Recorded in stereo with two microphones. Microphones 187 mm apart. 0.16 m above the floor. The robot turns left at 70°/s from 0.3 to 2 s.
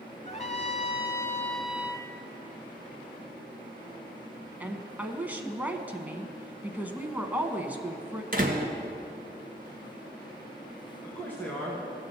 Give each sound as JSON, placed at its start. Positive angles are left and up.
{"t": 0.2, "sound": "a trumpet", "azimuth_deg": 95, "distance_m": 0.7}
{"t": 4.6, "sound": "a woman speaking", "side_deg": -10, "distance_m": 1.0}
{"t": 8.3, "sound": "a door slam", "side_deg": -50, "distance_m": 1.8}
{"t": 11.0, "sound": "a man speaking", "side_deg": 10, "distance_m": 2.0}